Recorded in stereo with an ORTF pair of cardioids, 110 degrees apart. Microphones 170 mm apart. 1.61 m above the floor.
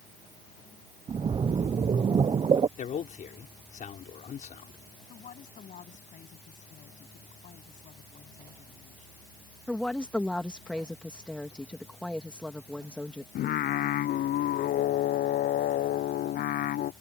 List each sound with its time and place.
1.1 s a splash: 30° right
2.8 s a man speaking: 50° left
5.1 s a woman speaking: 50° left
9.7 s a woman speaking: 5° left
13.3 s singing: 65° left